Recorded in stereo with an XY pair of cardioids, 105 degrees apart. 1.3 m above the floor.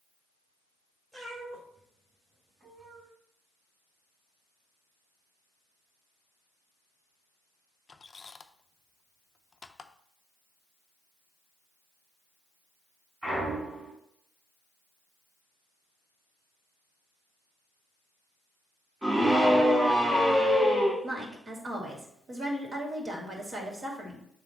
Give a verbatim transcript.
Mike, as always, was rendered utterly dumb by the sight of suffering.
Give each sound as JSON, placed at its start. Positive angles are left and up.
{"t": 1.1, "sound": "a cat meowing", "azimuth_deg": -5, "distance_m": 3.0}
{"t": 7.9, "sound": "a squeak", "azimuth_deg": 30, "distance_m": 0.6}
{"t": 13.2, "sound": "a clunk", "azimuth_deg": -20, "distance_m": 4.0}
{"t": 19.0, "sound": "a scream", "azimuth_deg": -20, "distance_m": 2.5}
{"t": 21.0, "sound": "a woman speaking", "azimuth_deg": -35, "distance_m": 2.5}